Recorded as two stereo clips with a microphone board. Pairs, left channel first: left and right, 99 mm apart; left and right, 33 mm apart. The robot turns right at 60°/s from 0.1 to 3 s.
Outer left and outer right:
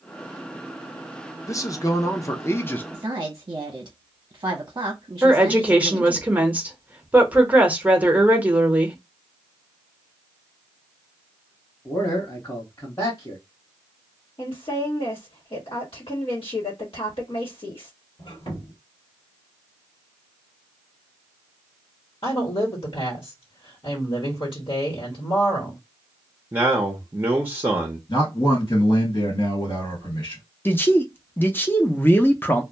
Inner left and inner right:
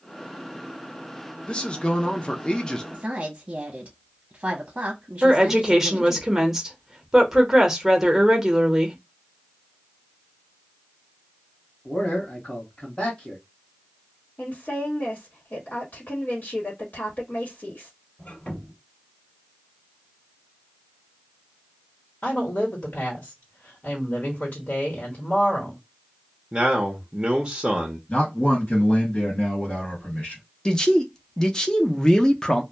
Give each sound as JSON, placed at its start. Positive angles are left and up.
{"t": 1.5, "sound": "a man speaking", "azimuth_deg": 65, "distance_m": 0.5}
{"t": 2.9, "sound": "a woman speaking", "side_deg": -45, "distance_m": 0.6}
{"t": 5.2, "sound": "a woman speaking", "side_deg": -15, "distance_m": 0.8}
{"t": 11.8, "sound": "a man speaking", "side_deg": 30, "distance_m": 1.2}
{"t": 14.4, "sound": "a woman speaking", "side_deg": 70, "distance_m": 1.2}
{"t": 18.2, "sound": "a squeak", "side_deg": 60, "distance_m": 1.4}
{"t": 22.2, "sound": "a woman speaking", "side_deg": 60, "distance_m": 1.2}
{"t": 26.5, "sound": "a man speaking", "side_deg": -20, "distance_m": 0.6}
{"t": 28.1, "sound": "a man speaking", "side_deg": 55, "distance_m": 1.5}
{"t": 30.6, "sound": "a man speaking", "side_deg": 20, "distance_m": 0.5}